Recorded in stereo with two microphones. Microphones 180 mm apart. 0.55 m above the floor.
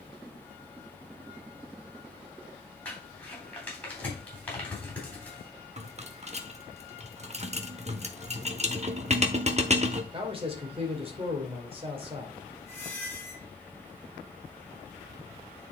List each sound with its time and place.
2.9 s crumpling: 10° left (ahead or behind), 3.5 m
5.8 s a rattle: 40° right (ahead or behind), 0.9 m
10.1 s a man speaking: 30° right (ahead or behind), 2 m
12.7 s a squeak: 10° left (ahead or behind), 6 m